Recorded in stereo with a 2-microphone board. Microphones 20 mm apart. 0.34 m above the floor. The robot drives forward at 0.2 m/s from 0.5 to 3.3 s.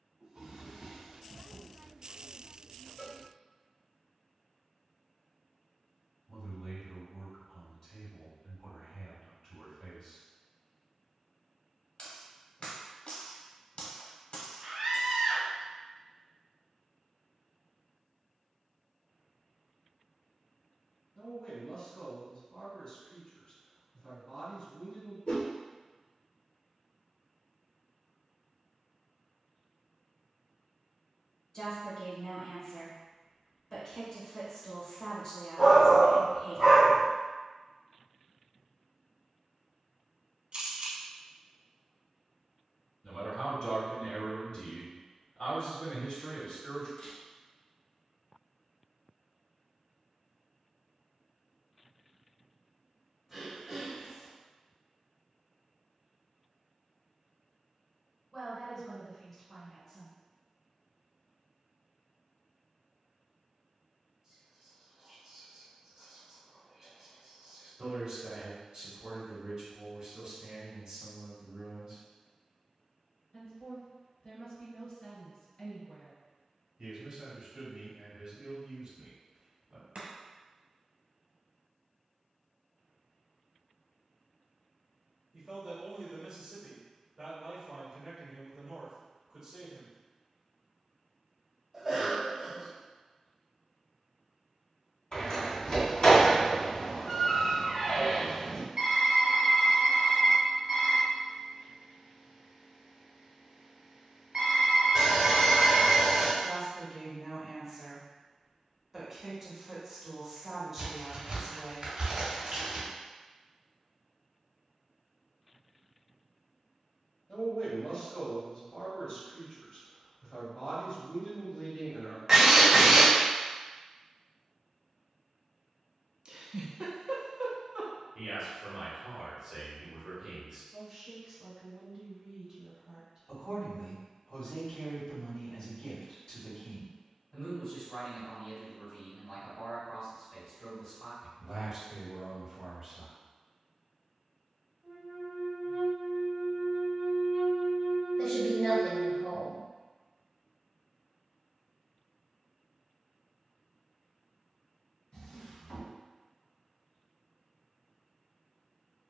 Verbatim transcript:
Mother laid her work upon the table and put her hand up to her face. No way we must go, those barbarous creatures, with our bodies wounded and... Jasper gave no answer, but kicked a footstool savagely out of his way and paced. No matter how dark and narrow indeed, ours has been a history of spiritual... Well, that is one of the things to find out, son. Pillars that had supported the ridgepole were still standing in some of the ruins. Henceforth, there must be no sadness anywhere. He has misunderstood me and has ill-used me. But he felt that only the Mississippi, that lifeline connecting him with the North, could save him. Jasper gave no answer, but kicked a footstool savagely out of his way. No way we must go, those barbarous creatures, with our bodies wounded and bleeding and our... He asked for my card, saying he would repay me. Love shakes like a windy reed, your heart. Accordingly, Jose carried the money as a gift to the king. The moon was just riding up on the edge of the ravine, and like a bar across its face drove the spot. Last they were on the far side. There should be nothing in home.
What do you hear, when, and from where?
0.2 s a drawer: 55° right (ahead or behind), 1.0 m; by 1.7 s 50° right (ahead or behind), 1.1 m
3.0 s a cowbell: 30° left (ahead or behind), 1.2 m
6.3 s a man speaking: 35° left (ahead or behind), 1.8 m
12.0 s a dropped coin: 65° left (ahead or behind), 0.7 m
14.6 s a scream: 45° right (ahead or behind), 1.2 m
21.1 s a man speaking: 50° left (ahead or behind), 1.9 m
25.3 s a whoosh: 80° left, 1.3 m
31.5 s a woman speaking: 30° left (ahead or behind), 1.2 m
35.6 s a shout: 15° left (ahead or behind), 0.9 m
40.5 s a camera shutter: 50° right (ahead or behind), 0.7 m
43.0 s a man speaking: 40° left (ahead or behind), 1.7 m
47.0 s a camera shutter: 50° left (ahead or behind), 1.1 m
53.3 s throat clearing: 5° right (ahead or behind), 1.3 m
58.3 s a woman speaking: 10° left (ahead or behind), 1.0 m
64.2 s whispering: 35° right (ahead or behind), 1.5 m
67.8 s a man speaking: 30° right (ahead or behind), 1.0 m
73.3 s a woman speaking: 55° left (ahead or behind), 1.6 m
76.8 s a man speaking: 40° right (ahead or behind), 1.2 m
80.0 s chopping: 80° right, 1.0 m
85.3 s a man speaking: 20° right (ahead or behind), 0.9 m
91.7 s a cough: 25° right (ahead or behind), 1.0 m
95.1 s a door slam: 45° left (ahead or behind), 1.9 m
98.8 s typing on a keyboard: 60° right (ahead or behind), 1.0 m
105.0 s sawing: 35° right (ahead or behind), 0.7 m
106.4 s a woman speaking: 15° right (ahead or behind), 0.9 m
110.8 s a crack: 50° right (ahead or behind), 0.9 m
117.3 s a man speaking: 45° left (ahead or behind), 1.8 m
122.3 s a drill: 25° right (ahead or behind), 0.8 m
126.2 s a giggle: 45° right (ahead or behind), 0.5 m
128.2 s a man speaking: 25° right (ahead or behind), 1.1 m
130.7 s a woman speaking: 20° right (ahead or behind), 1.0 m
133.3 s a man speaking: 40° left (ahead or behind), 1.7 m
137.3 s a man speaking: 45° left (ahead or behind), 1.9 m
141.2 s a man speaking: 20° right (ahead or behind), 0.9 m
144.8 s a flute: 20° right (ahead or behind), 1.8 m
148.2 s a woman speaking: 30° left (ahead or behind), 1.6 m
155.1 s a drawer: 50° left (ahead or behind), 1.8 m